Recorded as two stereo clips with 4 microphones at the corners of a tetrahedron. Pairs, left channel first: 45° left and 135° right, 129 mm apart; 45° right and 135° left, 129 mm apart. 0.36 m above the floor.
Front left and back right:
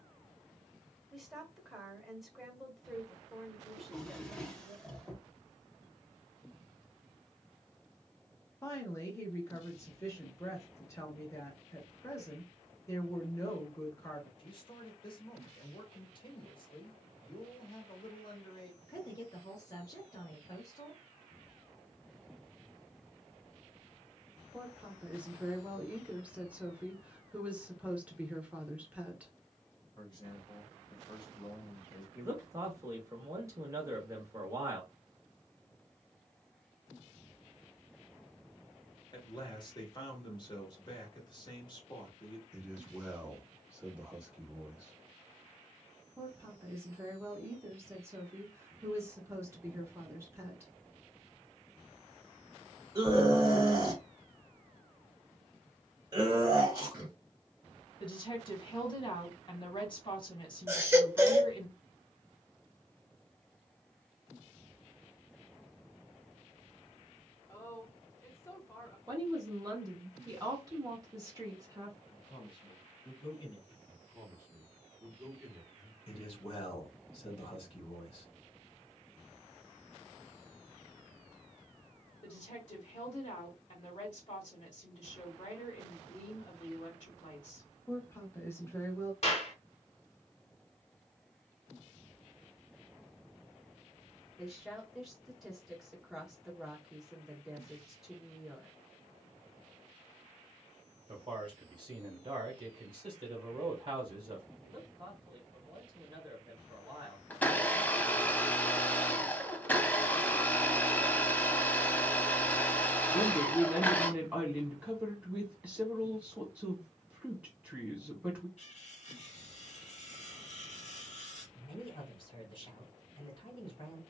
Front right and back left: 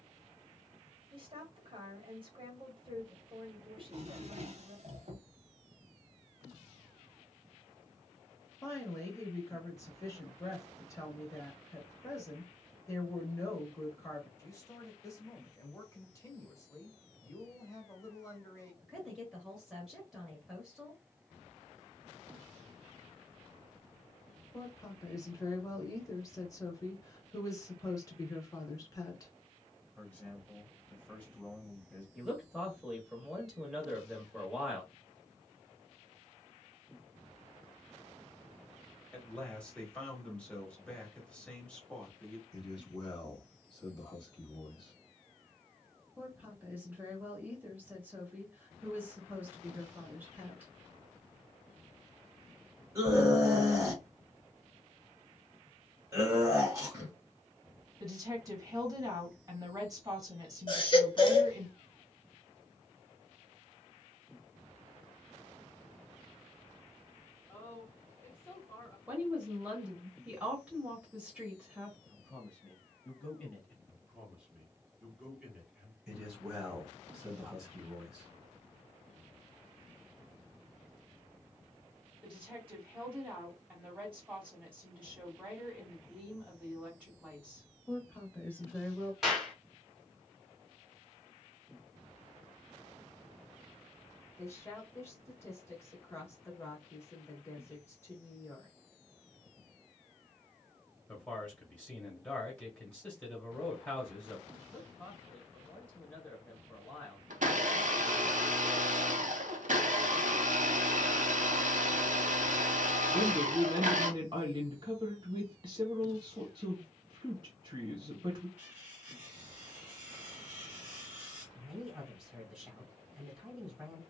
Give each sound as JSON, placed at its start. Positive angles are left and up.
{"t": 1.1, "sound": "a woman speaking", "azimuth_deg": 135, "distance_m": 1.1}
{"t": 3.8, "sound": "a drawer", "azimuth_deg": 130, "distance_m": 0.6}
{"t": 8.6, "sound": "a woman speaking", "azimuth_deg": -5, "distance_m": 1.0}
{"t": 14.4, "sound": "a man speaking", "azimuth_deg": 10, "distance_m": 1.2}
{"t": 18.8, "sound": "a woman speaking", "azimuth_deg": 50, "distance_m": 1.0}
{"t": 24.5, "sound": "a woman speaking", "azimuth_deg": -65, "distance_m": 0.9}
{"t": 30.0, "sound": "a man speaking", "azimuth_deg": 25, "distance_m": 1.7}
{"t": 32.1, "sound": "a man speaking", "azimuth_deg": -135, "distance_m": 0.9}
{"t": 39.1, "sound": "a man speaking", "azimuth_deg": 30, "distance_m": 1.2}
{"t": 42.5, "sound": "a man speaking", "azimuth_deg": -55, "distance_m": 1.0}
{"t": 46.2, "sound": "a woman speaking", "azimuth_deg": -170, "distance_m": 1.2}
{"t": 53.0, "sound": "a scream", "azimuth_deg": -175, "distance_m": 1.7}
{"t": 58.0, "sound": "a woman speaking", "azimuth_deg": 85, "distance_m": 1.2}
{"t": 60.7, "sound": "a baby crying", "azimuth_deg": -70, "distance_m": 0.9}
{"t": 67.5, "sound": "a woman speaking", "azimuth_deg": 0, "distance_m": 1.4}
{"t": 69.1, "sound": "a woman speaking", "azimuth_deg": -155, "distance_m": 1.1}
{"t": 72.1, "sound": "a man speaking", "azimuth_deg": 30, "distance_m": 1.7}
{"t": 73.8, "sound": "a man speaking", "azimuth_deg": -150, "distance_m": 1.5}
{"t": 76.1, "sound": "a man speaking", "azimuth_deg": 55, "distance_m": 1.8}
{"t": 82.2, "sound": "a woman speaking", "azimuth_deg": 65, "distance_m": 1.3}
{"t": 87.9, "sound": "a woman speaking", "azimuth_deg": 5, "distance_m": 0.9}
{"t": 89.2, "sound": "a clap", "azimuth_deg": 50, "distance_m": 1.2}
{"t": 94.4, "sound": "a woman speaking", "azimuth_deg": -50, "distance_m": 1.0}
{"t": 101.1, "sound": "a man speaking", "azimuth_deg": -115, "distance_m": 1.4}
{"t": 104.6, "sound": "a man speaking", "azimuth_deg": -110, "distance_m": 1.6}
{"t": 107.3, "sound": "a blender", "azimuth_deg": 125, "distance_m": 0.5}
{"t": 113.1, "sound": "a woman speaking", "azimuth_deg": 155, "distance_m": 1.7}
{"t": 118.6, "sound": "cutlery clinking", "azimuth_deg": 60, "distance_m": 1.4}
{"t": 121.5, "sound": "a man speaking", "azimuth_deg": 55, "distance_m": 1.8}